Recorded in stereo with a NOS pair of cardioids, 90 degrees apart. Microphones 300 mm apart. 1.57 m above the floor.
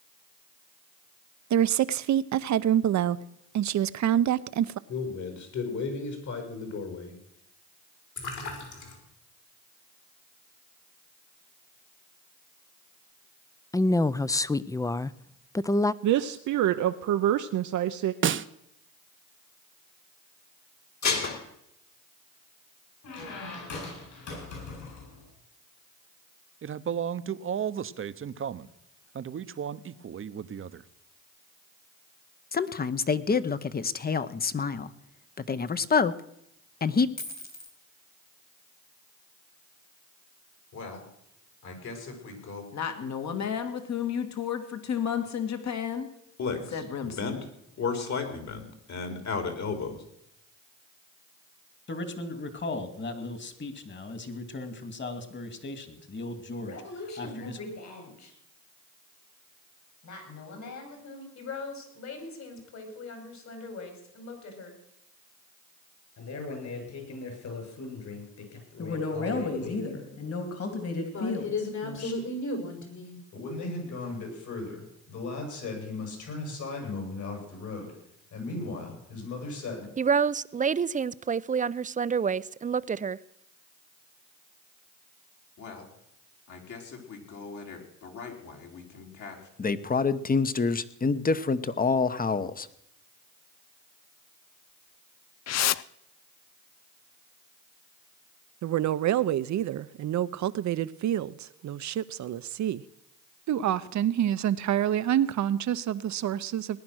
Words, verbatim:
There were six feet of headroom below, and she was crown-decked and fl- The old man stood waving his pipe in the doorway. I know how sweet you are, but the la- This spirit of perverseness, I say... It had belonged to all the states in common, and to each one equally with the other. Sometimes they did look at his tail and smile, but they never spoke, and he... Well, I guess if we go... Not know a man with whom you toured for two months in Japan? Legs, said Rimson. Bent or slightly bent, and out at elbows. Sir Richmond recalled that little speech now as he returned from Salisbury Station to the Old George after his revenge. Not know a man with whom he rose, laid his hands playfully on her slender waist, and looked at her. And there, when they had taken their fill of food and drink, they kept. There were no railways either, and no cultivated fields. But it is an absolutely new one to me. But when they had gone a bit further, the lad said he must turn aside a moment out of the road. And meanwhile, his mother said... He rose, laid his hands playfully on her slender waist, and looked at her. Well, I guess if we go at it the right way, we can catch... They prodded teamsters, indifferent to all howls. There were no railways either, and no cultivated fields, no ships on the sea. Too often he is entirely unconscious of the sources of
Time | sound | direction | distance
1.5 | a woman speaking | 60° right | 0.8 m
4.9 | a man speaking | 65° left | 5 m
8.2 | a splash | 65° left | 5 m
13.7 | a woman speaking | 10° left | 0.5 m
16.0 | a woman speaking | 65° right | 0.7 m
18.2 | a snare drum | 40° right | 0.6 m
21.0 | dishes clattering | 60° left | 3.5 m
23.0 | a squeak | 65° left | 9.5 m
26.6 | a man speaking | 40° right | 0.9 m
32.5 | a woman speaking | 30° left | 0.9 m
37.2 | a dropped coin | 45° left | 3 m
40.7 | a man speaking | 70° left | 6 m
42.7 | a woman speaking | 60° left | 2 m
46.4 | a man speaking | 55° left | 3.5 m
51.9 | a man speaking | 35° left | 2.5 m
56.6 | a woman speaking | 60° left | 7.5 m
60.0 | a woman speaking | 65° left | 8 m
61.4 | a woman speaking | 60° left | 5 m
66.2 | a man speaking | 60° left | 8.5 m
68.8 | a woman speaking | 50° left | 3 m
71.1 | a woman speaking | 65° left | 6 m
73.3 | a man speaking | 65° left | 8 m
80.0 | a woman speaking | 25° right | 0.5 m
85.6 | a man speaking | 65° left | 4.5 m
89.6 | a man speaking | 25° left | 1.0 m
95.5 | a whoosh | 55° left | 0.5 m
98.6 | a woman speaking | 60° right | 0.7 m
103.5 | a woman speaking | 65° right | 0.9 m